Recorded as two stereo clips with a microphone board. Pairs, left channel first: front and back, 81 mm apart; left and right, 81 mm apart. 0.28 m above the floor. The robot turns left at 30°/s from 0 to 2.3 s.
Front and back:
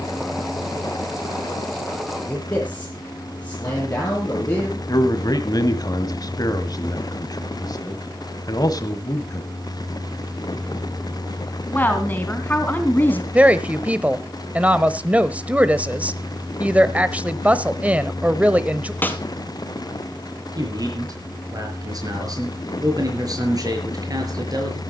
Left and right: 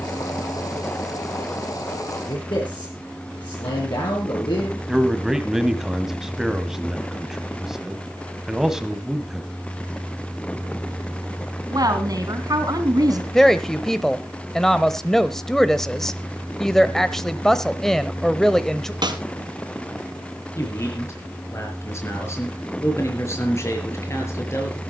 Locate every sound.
2.3 s a man speaking: 70° left, 6.5 m
4.9 s a man speaking: 10° right, 1.7 m
11.7 s a woman speaking: 65° right, 3 m
13.3 s a woman speaking: 165° left, 0.9 m
19.0 s a snare drum: 65° right, 1.3 m
20.6 s a man speaking: 145° left, 5.5 m